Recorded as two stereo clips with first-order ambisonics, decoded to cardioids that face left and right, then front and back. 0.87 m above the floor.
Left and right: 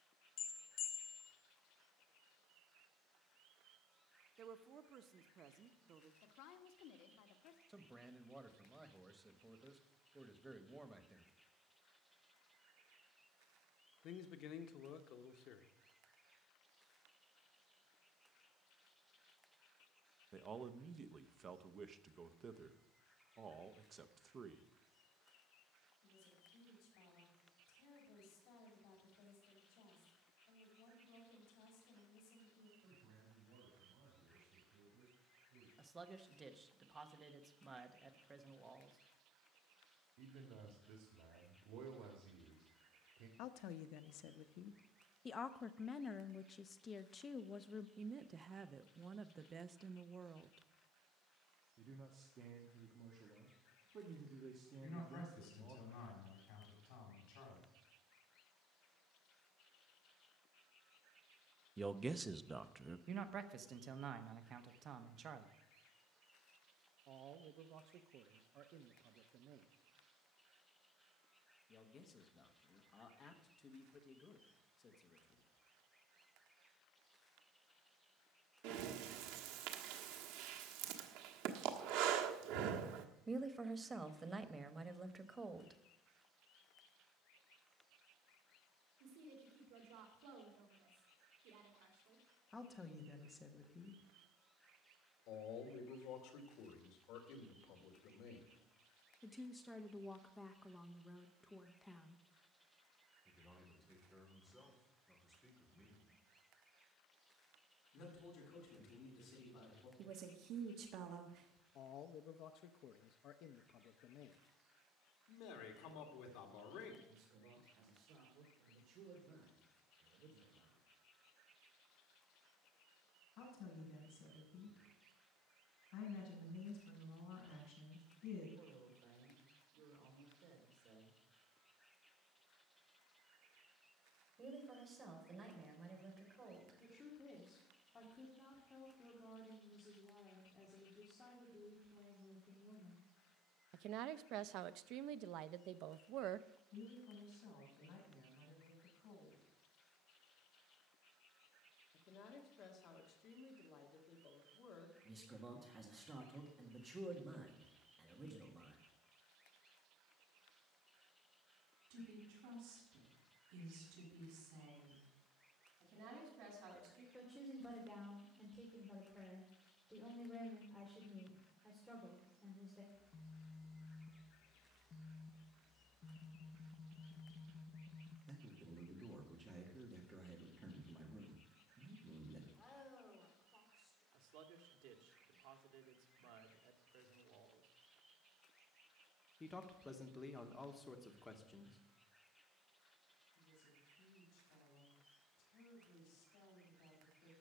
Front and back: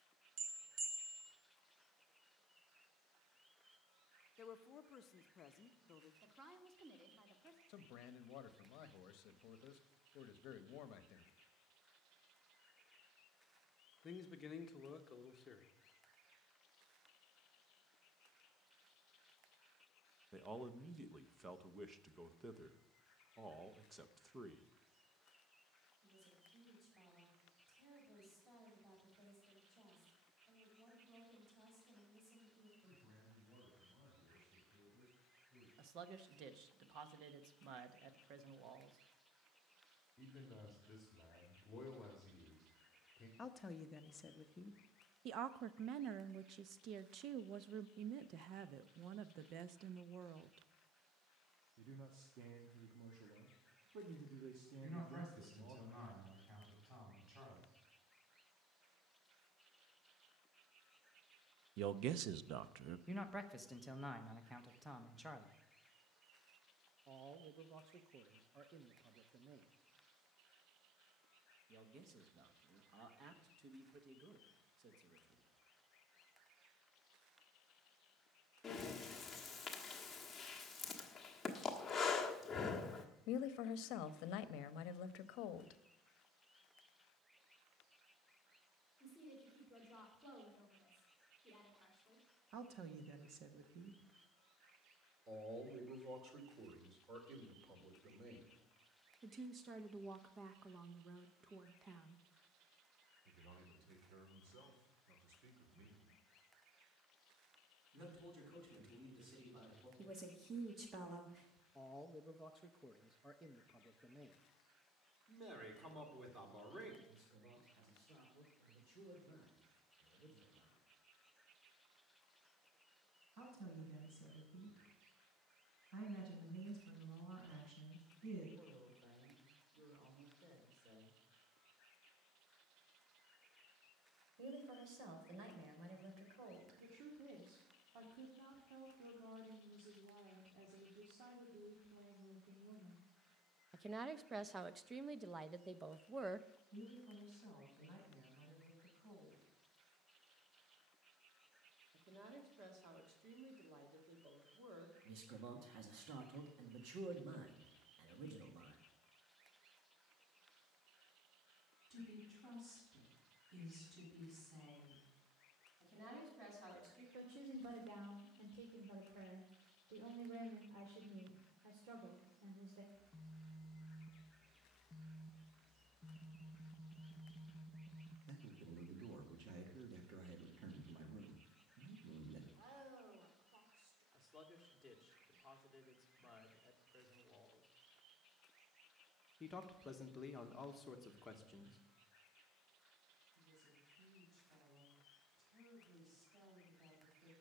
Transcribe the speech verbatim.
There were four persons present, voted. The crime was committed by the person. Some bran and water for my horse, said Porthos, for it is very warm, I think. Things beginning to look a little serious. They all immediately felt a wish to go thither, all except three. He was a huge fellow, terribly scarred about the base of the chest, and with one broken tusk and a missing tooth. A sluggish ditch deposited its mud at the prison walls. Even as this man, loyal as he is, I'll tell you that, he said with heat. The awkward manner in which he steered too was re- he meant to have it, one of the best in the world. You do not stand for the commercial way. What do they stand? Do not breakfast until nine on account of Tom and Charlie. Your guesses, Doctor. Do not breakfast until nine on account of Tom and Charlie. All LibriVox recordings are in the public domain. Your guesses, Doctor, are apt to be pretty good, said Sir Richard. Really, for herself, the nightmare might have left her cold. You see that you keep your jaw closed over this, he added harshly. I'll tell you that, he said with heat. All LibriVox recordings are in the public domain. The two started to walk back along the road toward town. He could not even take care of himself, not to speak of me. You have told your coachman to leave the city by twelve. He was a huge fellow. All LibriVox recordings are in the public domain. Mary, come up with a marine. Mister Ross hasn't stopped with a mature burn. I'll tell you that, said the thief. I imagine the means for all our actions did. Poor old man, you're almost dead, he said. Really, for herself, the nightmare might have left her cold. The truth is, I could not help regarding Missus Wyatt as a decidedly plain-looking woman. I cannot express how extremely delighted they both were. Really, for herself, the nightmare might have left her cold. I cannot express how extremely delighted they both were. Miss Grammont has a startled and matured mind, an original mind. To be trusted is to be saved. I cannot express how extremely... But choosing but a gown and taking but a prayer, the only raiment I should need, I struggled and was there. That was the door to the door, which I had heard after I had returned to my room. Oh, a sluggish ditch deposited its mud at the prison walls. He talked pleasantly on all sorts of questions. He was a huge fellow, terribly scarred about the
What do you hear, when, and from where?
0.4 s a bell: 135° left, 1.6 m
4.4 s a woman speaking: 45° right, 0.8 m
6.2 s a woman speaking: 110° left, 1.5 m
7.7 s a man speaking: 10° right, 0.8 m
14.0 s a man speaking: 65° left, 0.9 m
20.3 s a man speaking: 120° right, 0.7 m
26.0 s a woman speaking: 115° left, 5.5 m
32.8 s a man speaking: 100° right, 6.5 m
35.8 s a man speaking: 160° right, 0.9 m
40.2 s a man speaking: 75° right, 1.8 m
43.4 s a woman speaking: 75° left, 0.8 m
45.2 s a woman speaking: 150° left, 0.6 m
48.0 s a woman speaking: 155° right, 0.5 m
51.8 s a man speaking: 145° right, 1.3 m
54.8 s a man speaking: 110° left, 5 m
61.8 s a man speaking: 165° right, 0.5 m
63.1 s a man speaking: 95° right, 0.8 m
67.1 s a man speaking: 130° right, 0.7 m
71.7 s a man speaking: 145° left, 1.4 m
78.6 s breathing: 80° right, 1.3 m
83.3 s a woman speaking: 15° right, 0.8 m
89.0 s a woman speaking: 100° right, 3.5 m
92.5 s a woman speaking: 165° left, 1.4 m
95.3 s a man speaking: 120° left, 2.5 m
99.2 s a woman speaking: 165° left, 0.8 m
103.2 s a man speaking: straight behind, 3.5 m
107.9 s a man speaking: 135° left, 7 m
110.0 s a woman speaking: 120° right, 1.3 m
111.8 s a man speaking: 100° left, 0.6 m
115.3 s a man speaking: 110° left, 2.5 m
117.1 s a man speaking: 125° right, 2.5 m
123.4 s a woman speaking: 130° left, 6.5 m
128.6 s a man speaking: 125° right, 3.5 m
134.4 s a woman speaking: 160° right, 3.5 m
136.8 s a woman speaking: 160° left, 2 m
143.7 s a woman speaking: 110° right, 0.5 m
146.7 s a woman speaking: 130° left, 6.5 m
151.9 s a woman speaking: 140° left, 1.8 m
155.1 s a man speaking: 165° right, 1.6 m
161.9 s a woman speaking: 105° right, 6.5 m
165.8 s a woman speaking: 125° right, 7 m
167.1 s a woman speaking: straight behind, 2.5 m
172.9 s a phone buzzing: 50° left, 0.9 m
178.3 s a man speaking: 160° right, 1.6 m
182.6 s a woman speaking: 170° left, 3.5 m
184.1 s a man speaking: 90° right, 1.9 m
189.4 s a man speaking: 35° left, 1.0 m
193.3 s a woman speaking: 115° left, 6 m